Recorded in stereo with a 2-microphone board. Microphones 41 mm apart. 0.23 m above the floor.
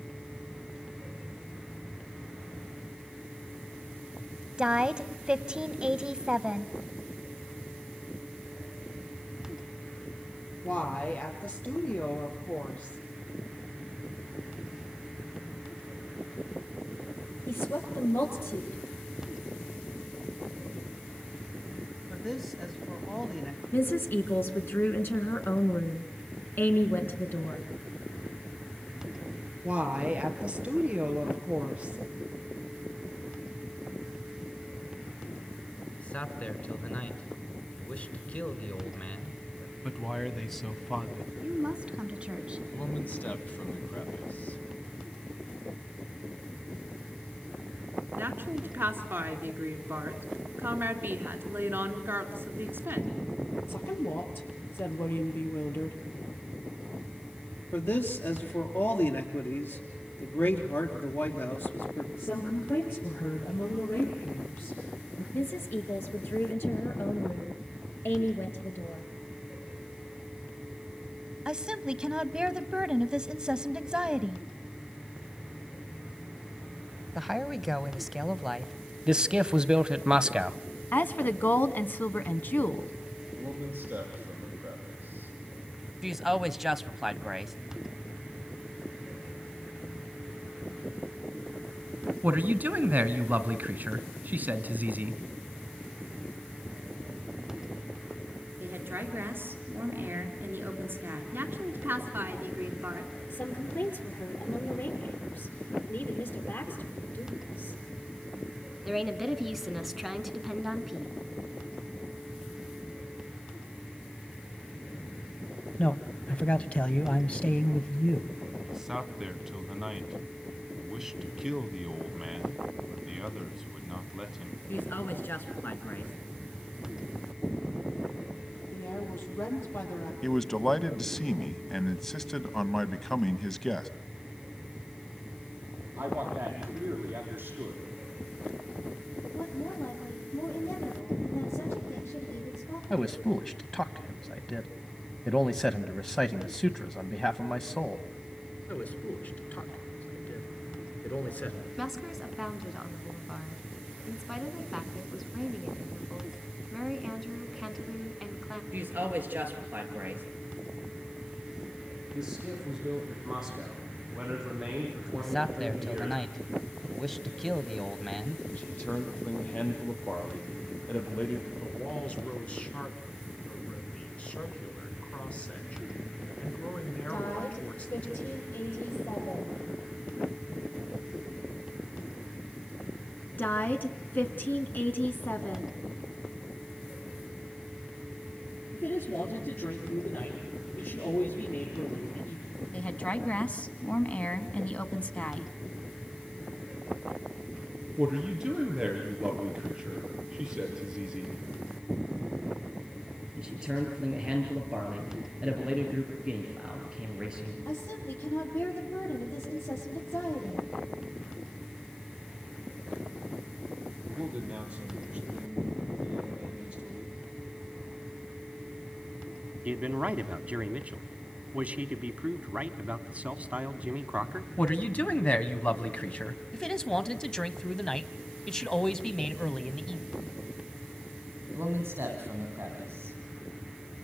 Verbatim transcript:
Died fifteen eighty-seven. Why, at the studio, of course. He swept the multitude. For this, as for all the inequities. Missus Eagles withdrew into her own room. Amy went to the door. Why, at the studio, of course. Sat there till the night. Wished to kill the old man. But why are they so fond of her? You must come to church. The woman stepped from the crevice. Naturally, to pacify the aggrieved Bart, Comrade B had to lay it on regardless of the expense. Second what? Said William, bewildered. For this, as for all the inequities, the great heart of the White House was perfect. Some complaints were heard among the ratepayers. Missus Eagles withdrew into her own room. Amy went to the door. I simply cannot bear the burden of this incessant anxiety. The higher we go in the scale of life... This skiff was built at Moscow. As for the gold and silver and jewels... The woman stepped from the crevice. She's always just, replied Grace. What are you doing there, you lovely creature? She said to Zizi. They had dry grass, warm air, and the open sky. Naturally to pacify the aggrieved Bart. Some complaints were heard among the ratepayers, and even Mister Baxter would do this. There ain't a bit of use in us trying to depend on Pete. No, I forgot to tell you, I'm staying with you. He sat there till the night. Wished to kill the old man, but the others would not let him. He's always just, replied Grace. The air was rent by their... He was delighted to see me and insisted on my becoming his guest. I want that clearly understood. What more likely, more inevitable, than that such a thing should even stop? I was foolish to talk to him as I did. It only set him to reciting the sutras on behalf of my soul. I was foolish to talk to him. It only said Maskers abounded on the boulevard. In spite of the fact that it was raining at intervals, Mary Andrew, Cantalou, and Clampton... He's always just, replied Grace. This skiff was built at Moscow. Leonard remained for twenty Sat there till the night. Wished to kill the old man. She turned a clean handful of barley and ablated that the walls rose sharp over the circular cross-section and growing narrower towards the fifteen eighty-seven. Died fifteen eighty-seven. If it is wanted to drink through the night, it should always be made for room. They had dry grass, warm air, and the open sky. What are you doing there, you lovely creature? She said to Zizi. And she turned, pulling a handful of barley, and a belated group of guinea fowl came racing. I simply cannot bear the burden of this incessant anxiety. Did not so He had been right about Jerry Mitchell. Was he to be proved right about the self-styled Jimmy Crocker? What are you doing there, you lovely creature? If it is wanted to drink through the night, it should always be made early in the evening. The woman stepped from the crevice.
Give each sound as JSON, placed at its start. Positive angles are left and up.
{"t": 4.6, "sound": "a woman speaking", "side_deg": -25, "distance_m": 1.2}
{"t": 10.6, "sound": "a woman speaking", "side_deg": 35, "distance_m": 5.5}
{"t": 17.5, "sound": "a woman speaking", "side_deg": 75, "distance_m": 7.0}
{"t": 22.1, "sound": "a man speaking", "side_deg": 10, "distance_m": 1.3}
{"t": 23.7, "sound": "a woman speaking", "side_deg": 60, "distance_m": 3.0}
{"t": 29.6, "sound": "a woman speaking", "side_deg": -30, "distance_m": 4.5}
{"t": 35.9, "sound": "a man speaking", "side_deg": 40, "distance_m": 2.5}
{"t": 39.8, "sound": "a man speaking", "side_deg": 5, "distance_m": 1.4}
{"t": 41.4, "sound": "a woman speaking", "side_deg": -25, "distance_m": 2.0}
{"t": 42.7, "sound": "a man speaking", "side_deg": 45, "distance_m": 1.9}
{"t": 48.1, "sound": "a woman speaking", "side_deg": -60, "distance_m": 3.0}
{"t": 53.7, "sound": "a woman speaking", "side_deg": 65, "distance_m": 4.5}
{"t": 57.7, "sound": "a man speaking", "side_deg": 65, "distance_m": 4.0}
{"t": 62.2, "sound": "a woman speaking", "side_deg": 65, "distance_m": 6.0}
{"t": 65.3, "sound": "a woman speaking", "side_deg": 75, "distance_m": 4.0}
{"t": 71.5, "sound": "a woman speaking", "side_deg": -20, "distance_m": 1.1}
{"t": 77.2, "sound": "a man speaking", "side_deg": -5, "distance_m": 0.9}
{"t": 79.1, "sound": "a man speaking", "side_deg": -20, "distance_m": 1.0}
{"t": 80.9, "sound": "a woman speaking", "side_deg": 55, "distance_m": 1.5}
{"t": 83.4, "sound": "a man speaking", "side_deg": -50, "distance_m": 8.5}
{"t": 86.0, "sound": "a woman speaking", "side_deg": -5, "distance_m": 1.0}
{"t": 92.2, "sound": "a man speaking", "side_deg": -45, "distance_m": 1.7}
{"t": 98.6, "sound": "a woman speaking", "side_deg": -60, "distance_m": 4.0}
{"t": 101.3, "sound": "a woman speaking", "side_deg": -60, "distance_m": 3.0}
{"t": 103.3, "sound": "a woman speaking", "side_deg": 65, "distance_m": 5.5}
{"t": 108.8, "sound": "a woman speaking", "side_deg": -5, "distance_m": 2.0}
{"t": 115.8, "sound": "a man speaking", "side_deg": 30, "distance_m": 1.0}
{"t": 118.7, "sound": "a man speaking", "side_deg": -10, "distance_m": 1.7}
{"t": 124.7, "sound": "a woman speaking", "side_deg": 60, "distance_m": 2.5}
{"t": 128.7, "sound": "a woman speaking", "side_deg": 70, "distance_m": 7.5}
{"t": 130.2, "sound": "a man speaking", "side_deg": 10, "distance_m": 1.0}
{"t": 136.0, "sound": "a man speaking", "side_deg": -55, "distance_m": 7.5}
{"t": 139.3, "sound": "a woman speaking", "side_deg": 65, "distance_m": 7.0}
{"t": 142.9, "sound": "a man speaking", "side_deg": 15, "distance_m": 1.1}
{"t": 148.7, "sound": "a man speaking", "side_deg": 45, "distance_m": 3.0}
{"t": 151.8, "sound": "a woman speaking", "side_deg": 0, "distance_m": 2.5}
{"t": 158.7, "sound": "a woman speaking", "side_deg": -45, "distance_m": 5.5}
{"t": 162.1, "sound": "a man speaking", "side_deg": -15, "distance_m": 9.0}
{"t": 165.2, "sound": "a man speaking", "side_deg": 5, "distance_m": 1.3}
{"t": 168.5, "sound": "a man speaking", "side_deg": 35, "distance_m": 6.5}
{"t": 171.6, "sound": "a man speaking", "side_deg": 30, "distance_m": 3.0}
{"t": 177.1, "sound": "a woman speaking", "side_deg": 75, "distance_m": 9.5}
{"t": 183.4, "sound": "a woman speaking", "side_deg": 50, "distance_m": 2.5}
{"t": 188.7, "sound": "a man speaking", "side_deg": 65, "distance_m": 5.5}
{"t": 192.7, "sound": "a woman speaking", "side_deg": 35, "distance_m": 1.9}
{"t": 198.0, "sound": "a man speaking", "side_deg": -20, "distance_m": 5.0}
{"t": 203.4, "sound": "a man speaking", "side_deg": -20, "distance_m": 5.0}
{"t": 207.7, "sound": "a woman speaking", "side_deg": 70, "distance_m": 7.5}
{"t": 214.0, "sound": "a man speaking", "side_deg": -25, "distance_m": 7.0}
{"t": 219.7, "sound": "a man speaking", "side_deg": -35, "distance_m": 1.3}
{"t": 224.6, "sound": "a man speaking", "side_deg": 35, "distance_m": 2.0}
{"t": 226.5, "sound": "a man speaking", "side_deg": 15, "distance_m": 1.1}
{"t": 231.5, "sound": "a man speaking", "side_deg": -70, "distance_m": 8.0}